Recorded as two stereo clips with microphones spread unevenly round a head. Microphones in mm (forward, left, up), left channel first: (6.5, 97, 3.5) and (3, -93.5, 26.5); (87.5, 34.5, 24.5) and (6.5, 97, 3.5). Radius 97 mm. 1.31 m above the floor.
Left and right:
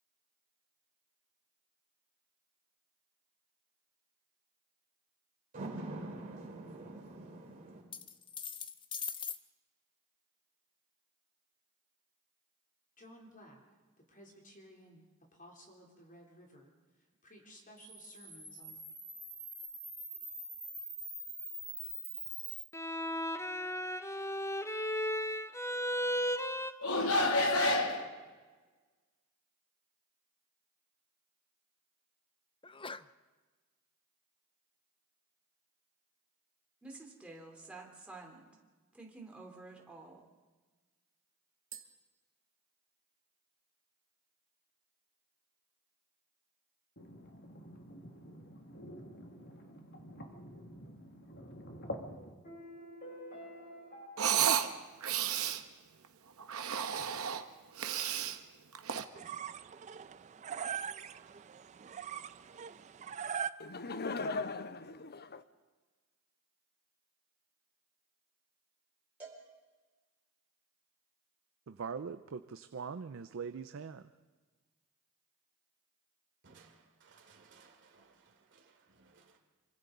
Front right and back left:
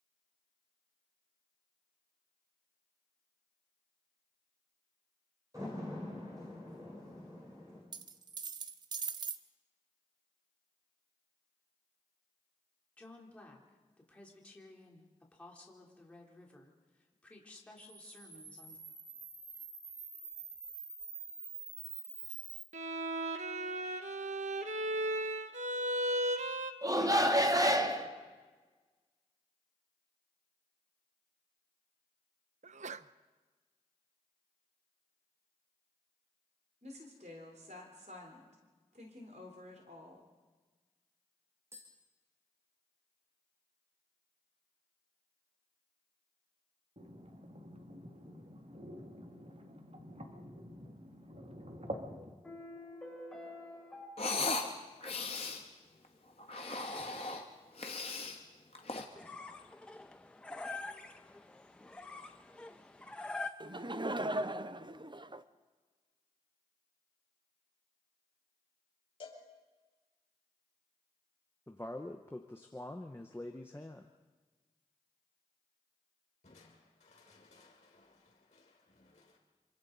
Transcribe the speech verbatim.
John Black, the Presbyterian apostle of the Red River, preached special sermons on Missus Dale sat silent, thinking over it all. The varlet put the swan in his lady's hand.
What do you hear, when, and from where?
5.5 s a door slam: 140° right, 4 m
7.9 s a dropped coin: 145° left, 0.6 m
13.0 s a woman speaking: 40° left, 3.5 m
17.8 s a camera shutter: 170° left, 6 m
22.7 s a violin: 170° left, 0.7 m
26.8 s a shout: 90° left, 3 m
32.6 s a sneeze: 155° left, 0.5 m
36.8 s a woman speaking: 175° right, 3.5 m
41.7 s tapping: 140° right, 1.8 m
47.0 s breathing: 125° left, 2 m
52.4 s a piano: 45° left, 6.5 m
54.2 s breathing: 90° right, 1.2 m
59.1 s a squeak: 100° right, 0.5 m
63.6 s laughter: 115° left, 0.7 m
69.2 s a cowbell: 10° right, 4.5 m
71.7 s a man speaking: 115° right, 0.7 m
76.4 s crushing: 65° right, 2.5 m